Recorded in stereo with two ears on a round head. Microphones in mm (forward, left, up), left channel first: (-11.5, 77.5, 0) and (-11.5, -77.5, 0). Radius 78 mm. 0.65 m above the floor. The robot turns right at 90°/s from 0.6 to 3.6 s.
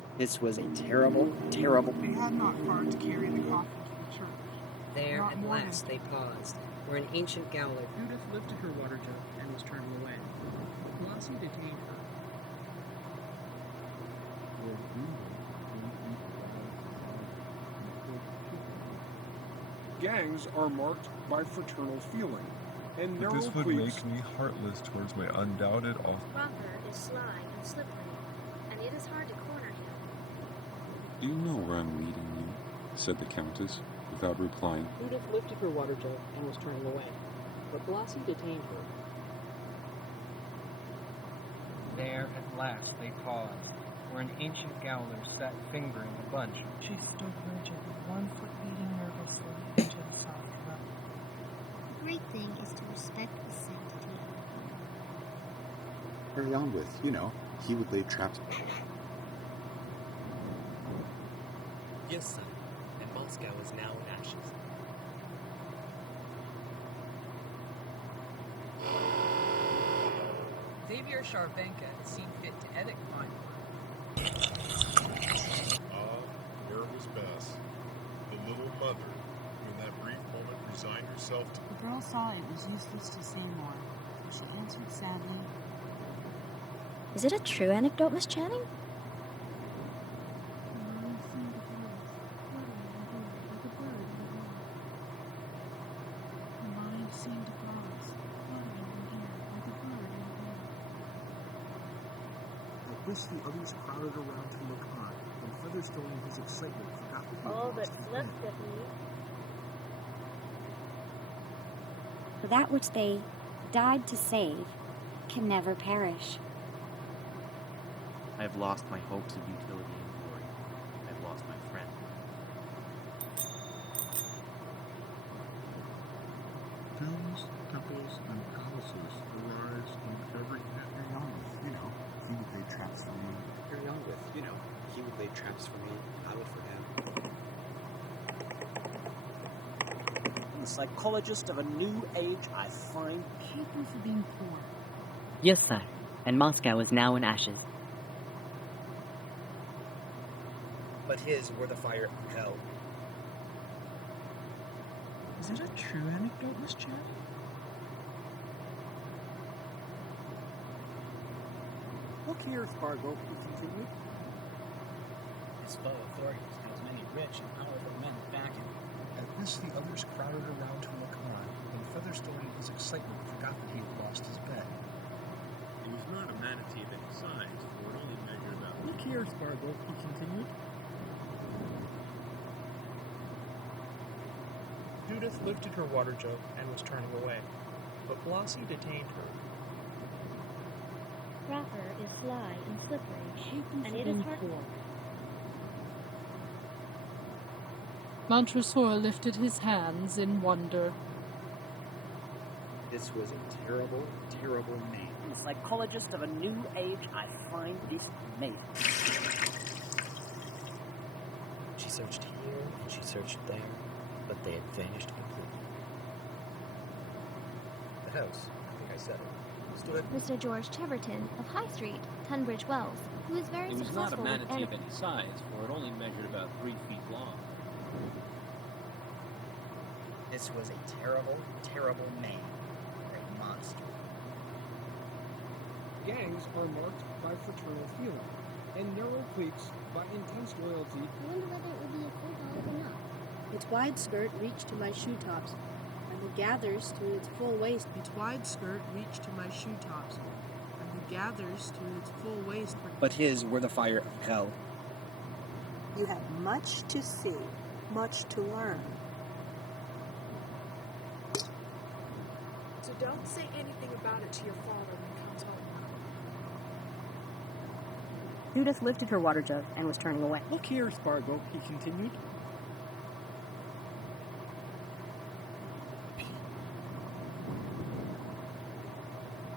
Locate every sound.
0.2 s a man speaking: 45° left; by 1.9 s 160° left
2.0 s a woman speaking: 175° right; by 5.9 s 30° right
4.9 s a man speaking: 70° left (ahead or behind)
8.0 s a woman speaking: 80° right
14.6 s a man speaking: 55° right (ahead or behind)
20.0 s a man speaking: 40° right (ahead or behind)
23.2 s a man speaking: 75° left (ahead or behind)
26.3 s a woman speaking: 65° right (ahead or behind)
31.2 s a man speaking: 30° left (ahead or behind)
35.0 s a woman speaking: 40° left (ahead or behind)
41.9 s a man speaking: 10° left (ahead or behind)
46.8 s a woman speaking: 10° right (ahead or behind)
49.8 s a snare drum: 35° left (ahead or behind)
51.9 s a woman speaking: 50° left (ahead or behind)
56.4 s a man speaking: 25° right (ahead or behind)
58.5 s a dog barking: 65° left (ahead or behind)
62.1 s a man speaking: 55° right (ahead or behind)
68.8 s a car horn: 60° right (ahead or behind)
70.8 s a woman speaking: 75° right (ahead or behind)
74.2 s chewing: 50° right (ahead or behind)
75.9 s a man speaking: 75° right (ahead or behind)
81.7 s a woman speaking: 20° right (ahead or behind)
87.2 s a woman speaking: centre (ahead or behind)
90.7 s a woman speaking: 55° right (ahead or behind)
96.6 s a woman speaking: 75° left (ahead or behind)
102.8 s a man speaking: 20° left (ahead or behind)
107.5 s a woman speaking: 10° right (ahead or behind)
112.4 s a woman speaking: 35° right (ahead or behind)
118.4 s a man speaking: 5° left (ahead or behind)
123.2 s a bicycle bell: 30° right (ahead or behind)
127.0 s a man speaking: 80° left
131.0 s a man speaking: 20° left (ahead or behind)
133.7 s a man speaking: 65° right (ahead or behind)
137.0 s typing on a keyboard: 15° right (ahead or behind)
140.5 s a man speaking: 20° right (ahead or behind)
143.4 s a woman speaking: 55° right (ahead or behind)
145.4 s a man speaking: 10° left (ahead or behind)
151.1 s a man speaking: 55° right (ahead or behind)
155.4 s a woman speaking: 70° left (ahead or behind)
162.3 s a man speaking: 20° right (ahead or behind)
165.6 s a man speaking: 75° right (ahead or behind)
169.2 s a man speaking: 55° right (ahead or behind)
175.8 s a man speaking: 55° right (ahead or behind)
178.8 s a man speaking: 45° left (ahead or behind)
185.1 s a woman speaking: 55° right (ahead or behind)
191.5 s a woman speaking: 10° right (ahead or behind)
193.4 s a woman speaking: 35° right (ahead or behind)
198.3 s a woman speaking: 35° right (ahead or behind)
202.9 s a man speaking: 60° left (ahead or behind)
205.2 s a man speaking: 10° right (ahead or behind)
208.8 s a running tap: 50° left (ahead or behind)
211.8 s a man speaking: 50° right (ahead or behind)
218.1 s a man speaking: 55° left (ahead or behind)
220.1 s a woman speaking: 5° right (ahead or behind)
223.7 s a man speaking: 30° right (ahead or behind)
230.3 s a man speaking: 80° right
236.0 s a man speaking: 60° right (ahead or behind)
241.2 s a woman speaking: 25° right (ahead or behind)
243.5 s a woman speaking: 50° right (ahead or behind)
247.9 s a woman speaking: centre (ahead or behind)
253.0 s a man speaking: 35° right (ahead or behind)
255.9 s a woman speaking: 20° right (ahead or behind)
261.3 s dishes clattering: 25° left (ahead or behind)
262.8 s a woman speaking: 65° left (ahead or behind)
268.6 s a woman speaking: 15° left (ahead or behind)
270.5 s a man speaking: 50° left (ahead or behind)
276.2 s whispering: 65° right (ahead or behind)